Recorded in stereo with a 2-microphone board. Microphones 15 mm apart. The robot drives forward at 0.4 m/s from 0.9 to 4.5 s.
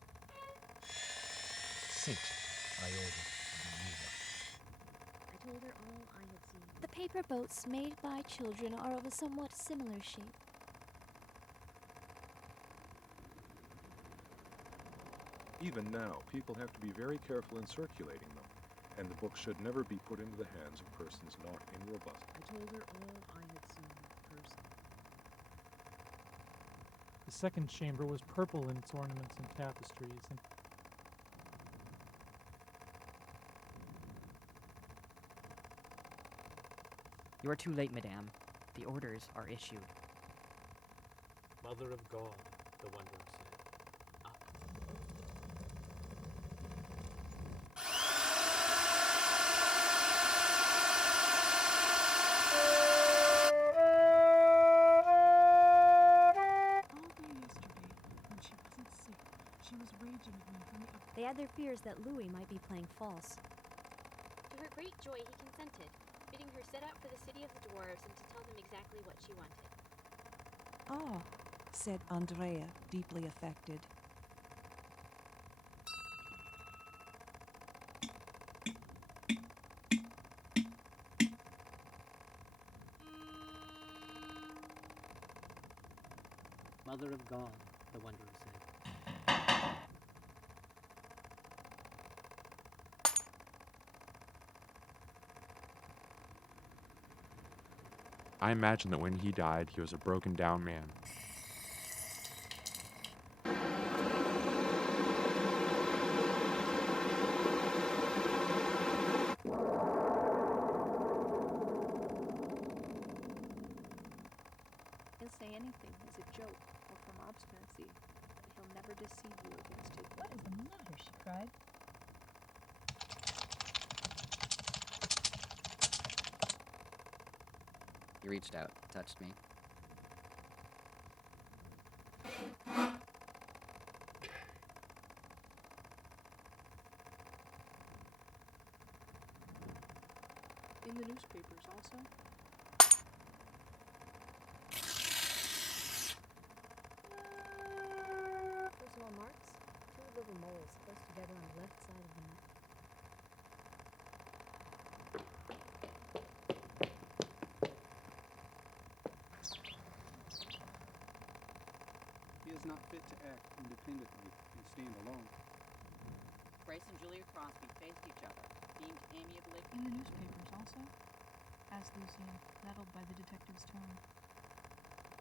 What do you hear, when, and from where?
0.3 s a violin: 15° right (ahead or behind)
1.9 s a man speaking: 45° right (ahead or behind); by 4.2 s 50° right (ahead or behind)
5.3 s a woman speaking: 75° left (ahead or behind)
6.8 s a woman speaking: 20° right (ahead or behind)
13.2 s a splash: 5° right (ahead or behind)
15.6 s a man speaking: 65° right (ahead or behind)
22.3 s a woman speaking: centre (ahead or behind)
27.3 s a man speaking: 15° right (ahead or behind)
37.4 s a man speaking: 10° left (ahead or behind)
41.6 s a man speaking: 5° right (ahead or behind)
44.5 s a crack: 80° right
47.8 s a drill: 65° right (ahead or behind)
52.5 s a flute: 40° left (ahead or behind)
56.9 s a woman speaking: 45° right (ahead or behind)
61.2 s a woman speaking: 5° left (ahead or behind)
64.5 s a woman speaking: 40° left (ahead or behind)
70.9 s a woman speaking: 35° right (ahead or behind)
75.9 s a bell: 80° right
78.0 s tapping: 55° right (ahead or behind)
83.0 s a violin: 65° left (ahead or behind)
86.8 s a man speaking: 25° left (ahead or behind)
88.8 s hammering: 35° left (ahead or behind)
93.0 s breaking glass: 75° left (ahead or behind)
98.4 s a man speaking: 40° right (ahead or behind)
101.0 s a running tap: 5° right (ahead or behind)
103.5 s boiling: 75° left (ahead or behind)
109.5 s an explosion: 5° left (ahead or behind)
115.2 s a woman speaking: 50° left (ahead or behind)
120.2 s a woman speaking: 40° right (ahead or behind)
122.9 s typing on a keyboard: 20° left (ahead or behind)
128.2 s a man speaking: 20° right (ahead or behind)
132.2 s sawing: 45° right (ahead or behind)
134.2 s whispering: 85° right
140.8 s a woman speaking: 40° right (ahead or behind)
142.8 s breaking glass: 70° left (ahead or behind)
144.7 s tearing paper: 30° right (ahead or behind)
147.0 s a clunk: 15° left (ahead or behind)
148.8 s a woman speaking: 10° right (ahead or behind)
155.1 s running footsteps: 35° right (ahead or behind); by 159.2 s 50° right (ahead or behind)
159.3 s a bird: 70° right (ahead or behind)
162.4 s a man speaking: 30° right (ahead or behind)
166.7 s a woman speaking: 50° right (ahead or behind)
169.7 s a woman speaking: 80° right